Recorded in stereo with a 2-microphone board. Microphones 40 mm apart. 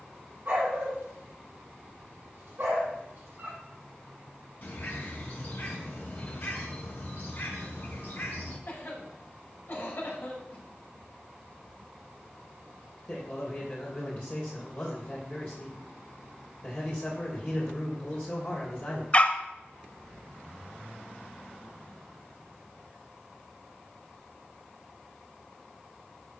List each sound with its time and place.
0.5 s a dog barking: 50° right (ahead or behind), 6.5 m
4.6 s a bird: 55° left (ahead or behind), 4.5 m
8.7 s a cough: 55° left (ahead or behind), 5 m
13.1 s a man speaking: 40° left (ahead or behind), 3 m
19.1 s a dog barking: 30° left (ahead or behind), 0.9 m